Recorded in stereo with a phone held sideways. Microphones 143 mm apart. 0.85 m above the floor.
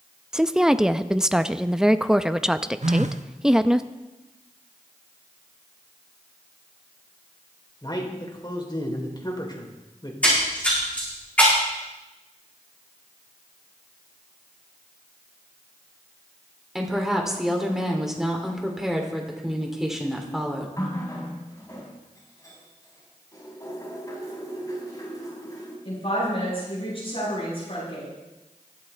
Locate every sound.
0.3 s a woman speaking: 5° right (ahead or behind), 0.6 m
2.8 s a phone buzzing: 60° right (ahead or behind), 0.8 m
7.8 s a man speaking: 30° left (ahead or behind), 3.5 m
10.2 s a splash: 10° left (ahead or behind), 9 m
16.8 s a woman speaking: 5° right (ahead or behind), 3 m
20.8 s a running tap: 25° left (ahead or behind), 4.5 m
25.9 s a woman speaking: 45° left (ahead or behind), 10 m